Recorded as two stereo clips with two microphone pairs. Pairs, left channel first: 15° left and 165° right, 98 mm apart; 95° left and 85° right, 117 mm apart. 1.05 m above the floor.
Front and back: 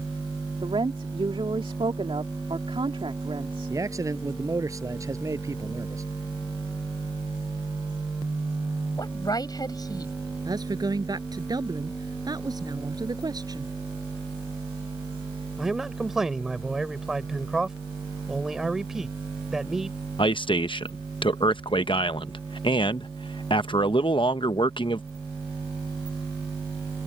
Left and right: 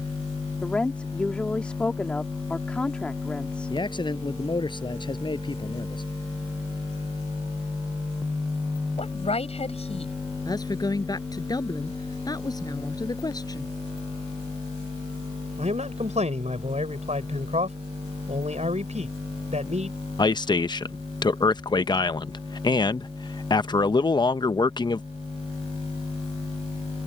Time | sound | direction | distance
0.6 | a woman speaking | 175° left | ?
3.7 | a man speaking | 140° left | ?
9.0 | a woman speaking | 65° left | ?
10.4 | a woman speaking | 150° left | ?
15.6 | a man speaking | 75° right | ?
20.2 | a man speaking | 40° left | ?